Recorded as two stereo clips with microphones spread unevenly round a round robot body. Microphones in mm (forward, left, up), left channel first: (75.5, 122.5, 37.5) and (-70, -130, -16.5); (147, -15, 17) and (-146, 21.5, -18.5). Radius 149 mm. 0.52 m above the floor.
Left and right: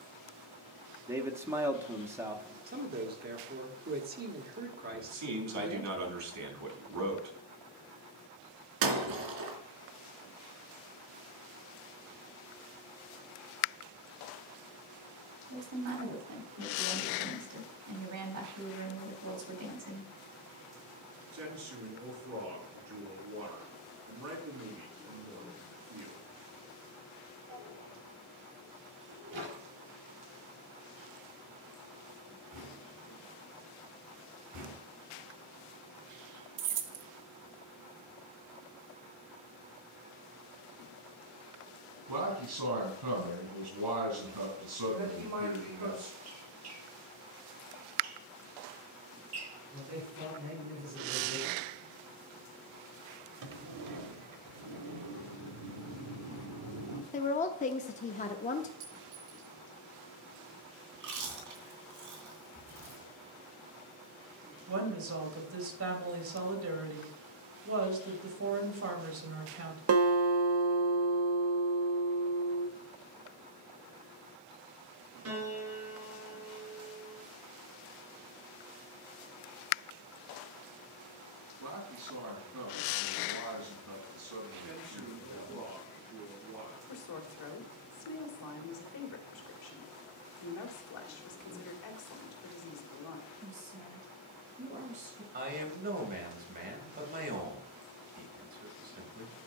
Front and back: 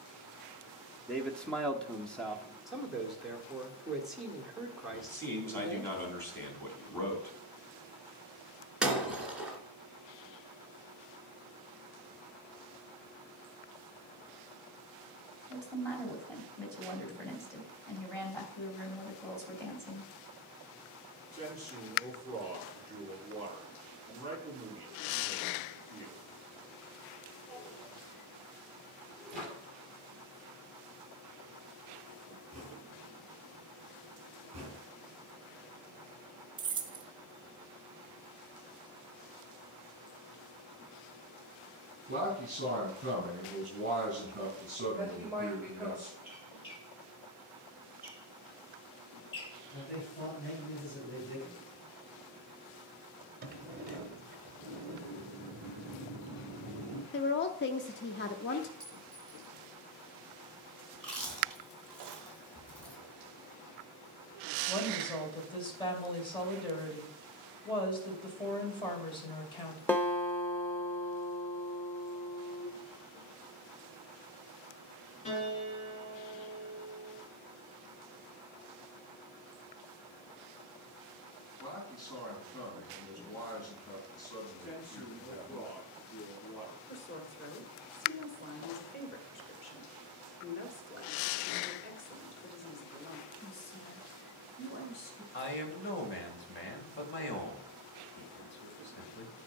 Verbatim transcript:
David smiled to himself. Some of those, therefore, who had seen and heard Christ... Seems I do not understand what you wrote. What's the matter with him? He was wondering for an instant, and he ran back to the room where the girls were dancing. Samson, no frog, jewel of water. And right with me, you. Blackie saw him coming and was wise enough to suddenly appear to message. But they fought magnificently. They were all things that he had at once. One result of this family solidarity was that the foreign farmers in our county I am no man's man, but my own, he answered simply.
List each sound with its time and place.
1.1 s a man speaking: 110° right, 0.9 m
2.7 s a man speaking: 105° right, 1.5 m
4.9 s a man speaking: 90° right, 3.5 m
8.8 s breaking glass: 100° right, 2 m
15.5 s a woman speaking: 90° right, 3.5 m
21.3 s a man speaking: 85° right, 5.5 m
27.5 s a drawer: 95° right, 5.5 m
32.5 s knocking: 115° right, 3.5 m
36.6 s keys jangling: 120° right, 0.9 m
42.1 s a man speaking: 120° right, 4.5 m
44.9 s a woman speaking: 105° right, 2.5 m
46.2 s a squeak: 80° right, 1.9 m
49.7 s a man speaking: 80° right, 5 m
53.4 s a sliding door: 130° right, 1.2 m
57.1 s a woman speaking: straight ahead, 0.7 m
58.8 s a clink: 95° right, 6 m
61.0 s chewing: 95° right, 3 m
64.7 s a woman speaking: 85° right, 2.5 m
69.9 s a guitar: 95° right, 1.6 m
75.2 s a piano: 75° right, 2.5 m
81.6 s a man speaking: 85° right, 5 m
84.6 s a man speaking: 100° right, 5 m
86.9 s a woman speaking: 45° left, 2.5 m
93.4 s a woman speaking: 55° right, 3.5 m
95.3 s a man speaking: 65° right, 2.5 m